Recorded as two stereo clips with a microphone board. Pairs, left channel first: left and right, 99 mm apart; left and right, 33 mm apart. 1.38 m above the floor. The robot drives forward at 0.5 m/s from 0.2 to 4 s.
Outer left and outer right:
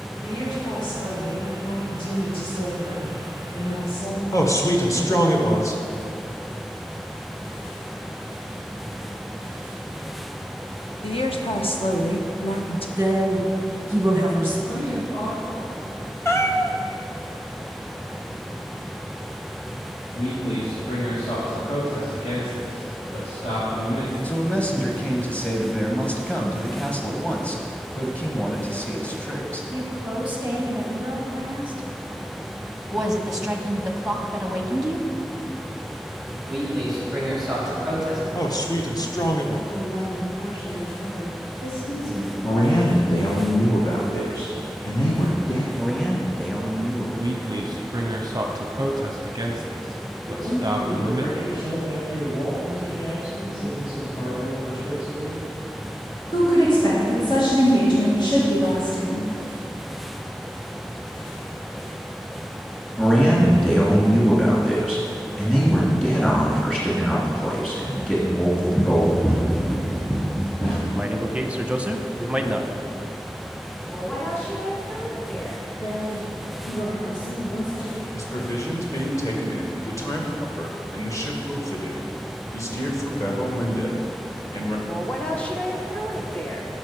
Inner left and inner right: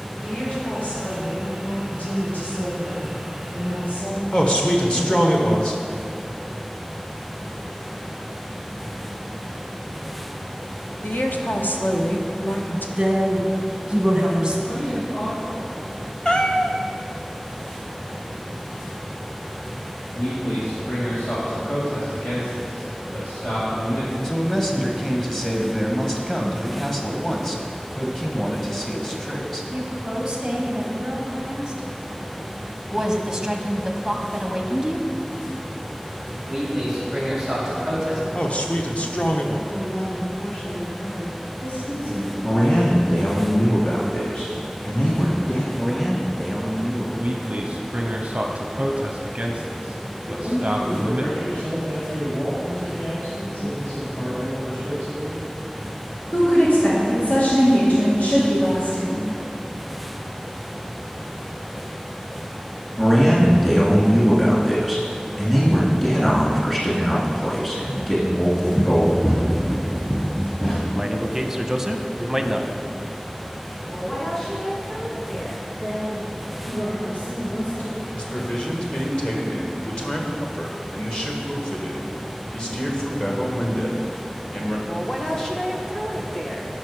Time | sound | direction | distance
0.2 | a woman speaking | 50° left (ahead or behind) | 3 m
4.3 | a man speaking | 35° left (ahead or behind) | 1.3 m
11.0 | a woman speaking | 80° left | 1.0 m
13.0 | a woman speaking | 25° right (ahead or behind) | 1.5 m
14.7 | a woman speaking | 30° left (ahead or behind) | 2 m
16.2 | a cat meowing | 30° left (ahead or behind) | 0.7 m
20.1 | a man speaking | 80° left | 1.8 m
24.2 | a man speaking | 15° left (ahead or behind) | 1.3 m
29.7 | a woman speaking | 20° right (ahead or behind) | 1.4 m
32.9 | a woman speaking | 5° right (ahead or behind) | 0.8 m
36.5 | a man speaking | centre (ahead or behind) | 3.5 m
38.4 | a man speaking | 45° left (ahead or behind) | 1.0 m
39.7 | a woman speaking | 65° left (ahead or behind) | 3 m
42.4 | a man speaking | 45° left (ahead or behind) | 1.0 m
45.7 | a man speaking | 5° left (ahead or behind) | 1.7 m
47.2 | a man speaking | 40° right (ahead or behind) | 0.6 m
50.3 | a man speaking | 40° left (ahead or behind) | 3 m
56.3 | a woman speaking | 50° left (ahead or behind) | 1.9 m
63.0 | a man speaking | 15° left (ahead or behind) | 2.5 m
68.8 | running footsteps | 10° left (ahead or behind) | 3 m
70.9 | a man speaking | 15° right (ahead or behind) | 0.7 m
73.9 | a woman speaking | 20° left (ahead or behind) | 3 m
75.8 | a woman speaking | 60° left (ahead or behind) | 1.4 m
78.1 | a man speaking | 35° left (ahead or behind) | 1.5 m
84.9 | a woman speaking | 15° left (ahead or behind) | 1.2 m